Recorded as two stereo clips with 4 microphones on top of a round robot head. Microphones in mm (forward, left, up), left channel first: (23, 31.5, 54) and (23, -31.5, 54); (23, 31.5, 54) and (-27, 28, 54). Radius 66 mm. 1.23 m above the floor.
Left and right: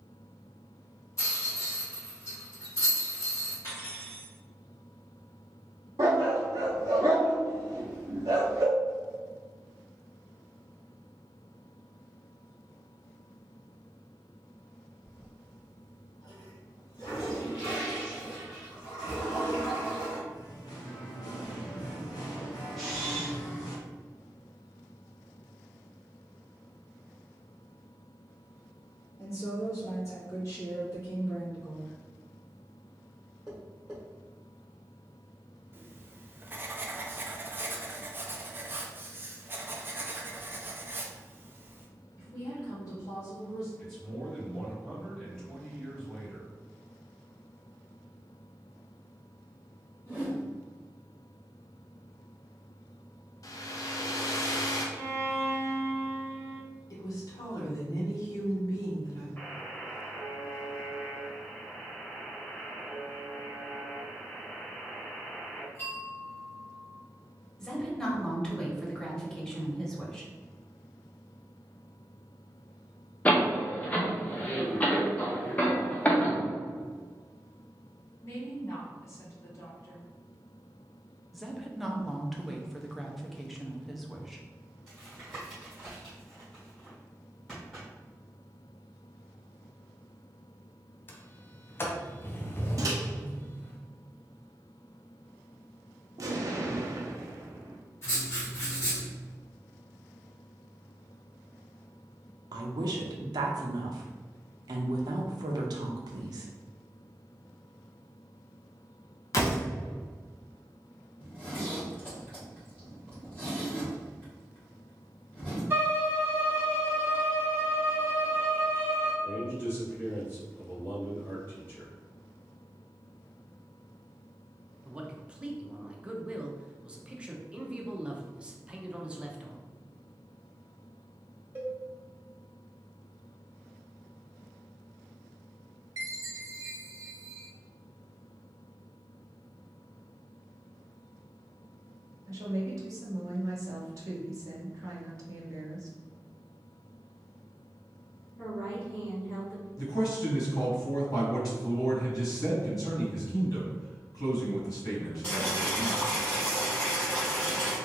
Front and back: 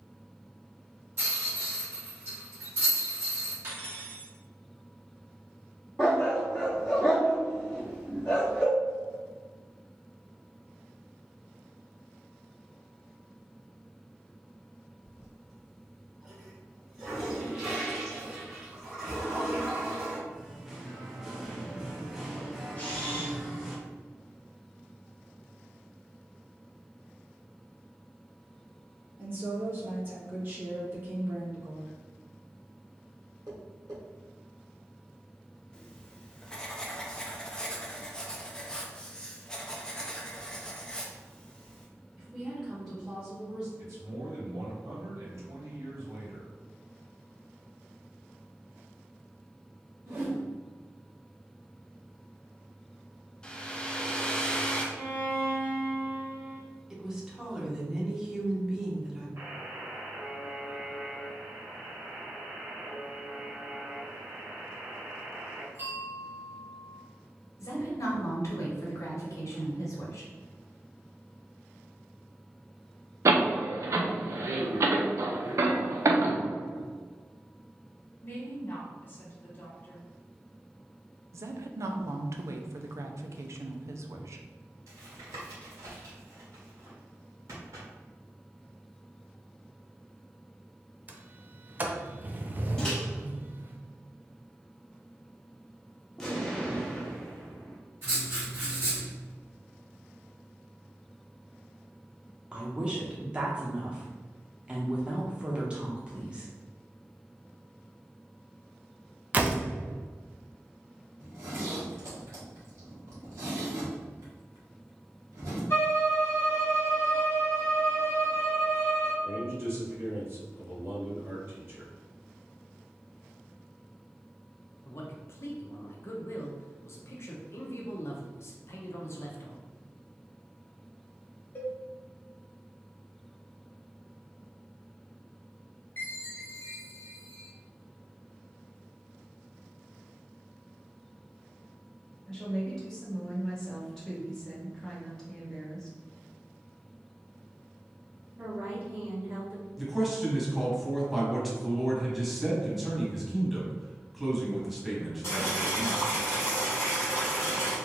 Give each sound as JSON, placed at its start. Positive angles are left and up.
{"t": 1.2, "sound": "a rattle", "azimuth_deg": 140, "distance_m": 1.9}
{"t": 3.6, "sound": "cutlery clinking", "azimuth_deg": 145, "distance_m": 1.4}
{"t": 6.0, "sound": "a dog barking", "azimuth_deg": -80, "distance_m": 0.9}
{"t": 15.0, "sound": "a toilet flushing", "azimuth_deg": 105, "distance_m": 1.8}
{"t": 20.3, "sound": "singing", "azimuth_deg": 100, "distance_m": 0.7}
{"t": 22.8, "sound": "a camera shutter", "azimuth_deg": 5, "distance_m": 0.6}
{"t": 29.2, "sound": "a woman speaking", "azimuth_deg": 135, "distance_m": 1.6}
{"t": 33.5, "sound": "tapping", "azimuth_deg": -170, "distance_m": 1.1}
{"t": 35.7, "sound": "writing", "azimuth_deg": -65, "distance_m": 0.7}
{"t": 42.2, "sound": "a woman speaking", "azimuth_deg": 110, "distance_m": 1.4}
{"t": 43.8, "sound": "a man speaking", "azimuth_deg": 170, "distance_m": 1.8}
{"t": 50.1, "sound": "a whoosh", "azimuth_deg": 155, "distance_m": 1.4}
{"t": 53.4, "sound": "a hair dryer", "azimuth_deg": 75, "distance_m": 0.6}
{"t": 55.0, "sound": "a violin", "azimuth_deg": -125, "distance_m": 0.8}
{"t": 56.9, "sound": "a woman speaking", "azimuth_deg": 105, "distance_m": 1.2}
{"t": 59.4, "sound": "a buzzer", "azimuth_deg": 155, "distance_m": 0.6}
{"t": 65.8, "sound": "a bell", "azimuth_deg": 145, "distance_m": 1.2}
{"t": 67.6, "sound": "a woman speaking", "azimuth_deg": 10, "distance_m": 1.2}
{"t": 73.2, "sound": "a door slam", "azimuth_deg": 160, "distance_m": 0.5}
{"t": 78.2, "sound": "a woman speaking", "azimuth_deg": 50, "distance_m": 1.0}
{"t": 81.3, "sound": "a woman speaking", "azimuth_deg": 180, "distance_m": 0.5}
{"t": 84.9, "sound": "tapping", "azimuth_deg": 175, "distance_m": 1.4}
{"t": 91.1, "sound": "a sliding door", "azimuth_deg": 135, "distance_m": 0.5}
{"t": 92.8, "sound": "a microwave", "azimuth_deg": -75, "distance_m": 0.8}
{"t": 96.2, "sound": "an explosion", "azimuth_deg": -75, "distance_m": 0.7}
{"t": 98.0, "sound": "writing", "azimuth_deg": 140, "distance_m": 1.8}
{"t": 102.5, "sound": "a woman speaking", "azimuth_deg": -105, "distance_m": 0.7}
{"t": 109.3, "sound": "a door slam", "azimuth_deg": 125, "distance_m": 0.6}
{"t": 111.2, "sound": "a zipper", "azimuth_deg": 165, "distance_m": 1.5}
{"t": 115.7, "sound": "a violin", "azimuth_deg": -40, "distance_m": 0.9}
{"t": 119.2, "sound": "a man speaking", "azimuth_deg": 140, "distance_m": 1.8}
{"t": 124.8, "sound": "a man speaking", "azimuth_deg": -20, "distance_m": 0.7}
{"t": 131.6, "sound": "a cowbell", "azimuth_deg": -40, "distance_m": 0.7}
{"t": 136.0, "sound": "a chime", "azimuth_deg": -60, "distance_m": 0.6}
{"t": 142.3, "sound": "a woman speaking", "azimuth_deg": -80, "distance_m": 1.2}
{"t": 148.4, "sound": "a woman speaking", "azimuth_deg": 130, "distance_m": 1.8}
{"t": 149.8, "sound": "a man speaking", "azimuth_deg": 95, "distance_m": 1.4}
{"t": 155.2, "sound": "boiling", "azimuth_deg": 20, "distance_m": 0.9}